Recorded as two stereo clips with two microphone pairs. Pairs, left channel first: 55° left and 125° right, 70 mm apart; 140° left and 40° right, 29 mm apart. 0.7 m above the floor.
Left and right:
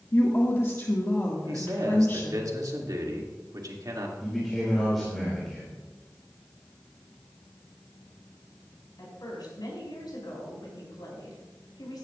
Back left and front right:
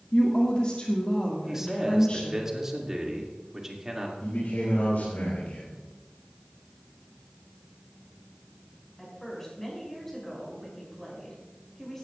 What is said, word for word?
You owe this to love He and says that friendship. business and duty, which he cannot. He became an honest man again. At first, many years ago, when he played, he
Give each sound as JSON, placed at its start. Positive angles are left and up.
{"t": 0.1, "sound": "a woman speaking", "azimuth_deg": 100, "distance_m": 1.7}
{"t": 1.4, "sound": "a man speaking", "azimuth_deg": -110, "distance_m": 2.0}
{"t": 4.2, "sound": "a man speaking", "azimuth_deg": 145, "distance_m": 3.5}
{"t": 9.0, "sound": "a woman speaking", "azimuth_deg": 60, "distance_m": 6.0}